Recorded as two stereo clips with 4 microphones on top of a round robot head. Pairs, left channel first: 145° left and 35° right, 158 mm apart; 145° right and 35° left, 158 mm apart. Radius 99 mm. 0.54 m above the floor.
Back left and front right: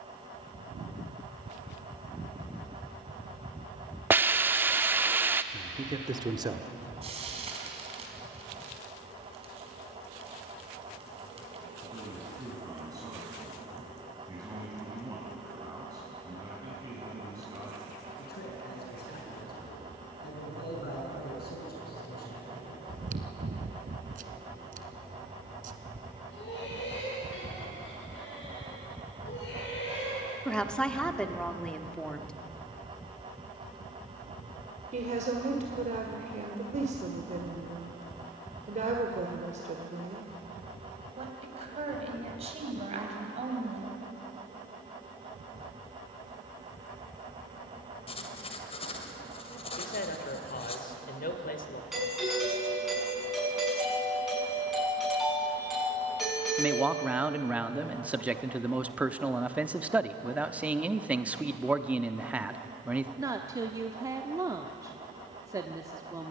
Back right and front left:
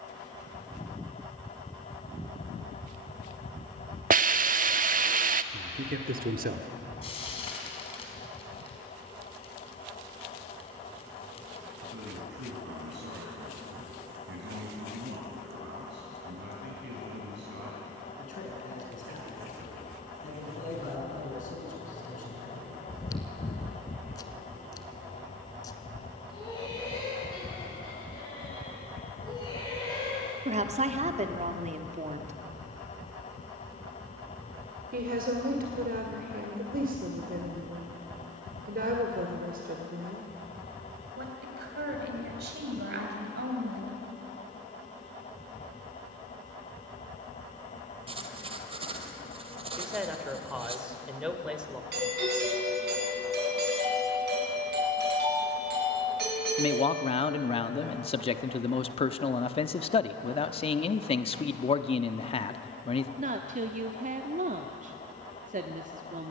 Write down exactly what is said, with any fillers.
He kept this to himself. Perhaps I have been wrongly informed. He has only to put out her hand the least little bit more, and I will go the rest of the way. What occurred in that chamber I can only... She said after a pause, in no place long. You may walk round and round them and subject them to the most personal and offensive study without seeing anything Swedenborgian in the hat or anything. Not till you've had lunch, said Missus Wilmot.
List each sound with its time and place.
4.1 s a hiss: 40° left, 0.8 m
5.5 s a man speaking: 30° left, 1.4 m
7.0 s frying: 90° right, 4 m
11.8 s a man speaking: 35° left, 4.5 m
18.2 s a man speaking: 175° left, 6.5 m
22.9 s chewing: 75° right, 1.1 m
26.3 s laughter: 150° left, 10 m
30.4 s a woman speaking: 60° left, 1.4 m
34.9 s a woman speaking: 10° left, 1.9 m
41.2 s a woman speaking: 20° left, 4 m
48.1 s writing: 90° left, 1.8 m
49.8 s a man speaking: 120° left, 2.5 m
51.9 s a doorbell: 55° left, 8.5 m
56.6 s a man speaking: 110° right, 0.9 m
63.2 s a woman speaking: 30° left, 1.0 m